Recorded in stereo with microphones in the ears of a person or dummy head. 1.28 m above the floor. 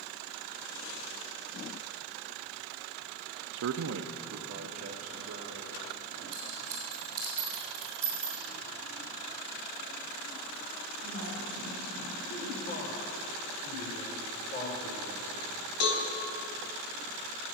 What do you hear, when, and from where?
3.5 s a man speaking: 65° right (ahead or behind), 0.6 m; by 5.8 s 25° right (ahead or behind), 2.5 m
6.3 s a clink: 10° left (ahead or behind), 3 m
11.0 s a woman speaking: 25° right (ahead or behind), 7 m
12.3 s a man speaking: 45° left (ahead or behind), 5 m
15.8 s a cowbell: 60° left (ahead or behind), 3 m